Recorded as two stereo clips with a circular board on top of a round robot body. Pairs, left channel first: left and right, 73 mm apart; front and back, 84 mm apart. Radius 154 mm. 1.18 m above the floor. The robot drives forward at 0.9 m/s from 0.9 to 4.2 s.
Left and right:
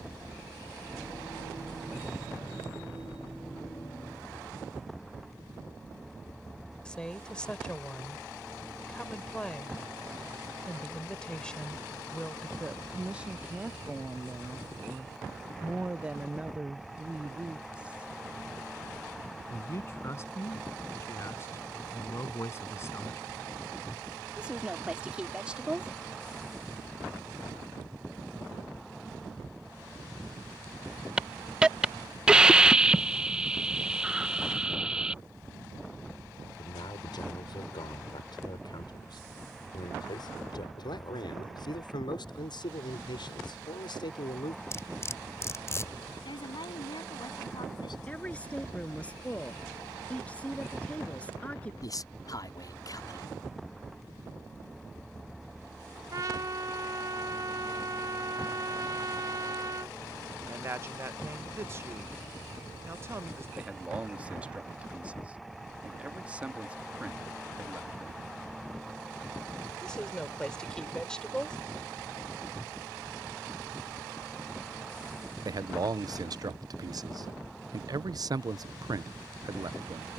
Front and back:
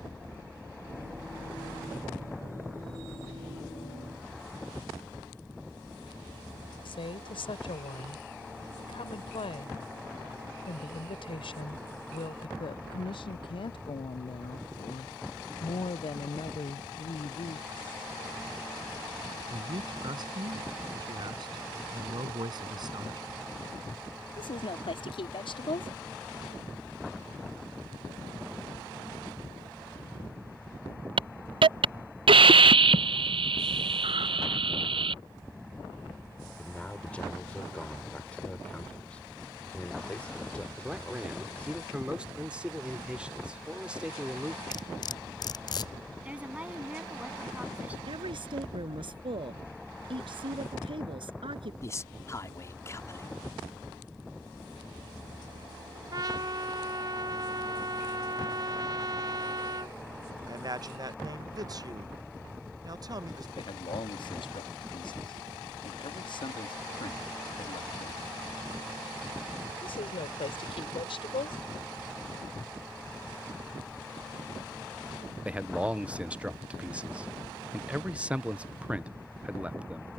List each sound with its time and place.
6.8 s a woman speaking: 15° left
12.6 s a woman speaking: 15° right
19.5 s a man speaking: 145° left
24.4 s a woman speaking: 15° right
31.2 s a hiss: 165° right
36.6 s a man speaking: 75° left
40.8 s a man speaking: 105° left
44.7 s cutlery clinking: 40° left
46.2 s a woman speaking: 105° left
48.1 s a woman speaking: 165° left
51.8 s a man speaking: 55° left
56.1 s a trumpet: 135° right
60.5 s a man speaking: 140° right
63.6 s a man speaking: 15° right
69.8 s a woman speaking: 10° left
75.5 s a man speaking: 105° right